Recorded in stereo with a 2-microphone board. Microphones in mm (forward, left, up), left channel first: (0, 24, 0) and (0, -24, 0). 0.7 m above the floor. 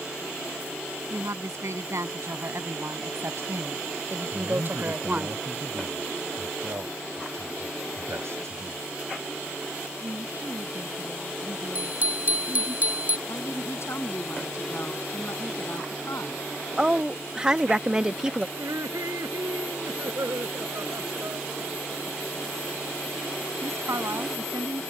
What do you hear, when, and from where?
1.1 s a woman speaking: 75° right (ahead or behind); by 5.3 s 30° right (ahead or behind)
4.3 s a man speaking: 65° right (ahead or behind)
10.0 s a woman speaking: 55° right (ahead or behind)
11.8 s a bicycle bell: 35° right (ahead or behind)
13.3 s a woman speaking: 60° left (ahead or behind)
16.8 s a woman speaking: 15° right (ahead or behind)
18.6 s laughter: 85° right
23.6 s a woman speaking: 80° right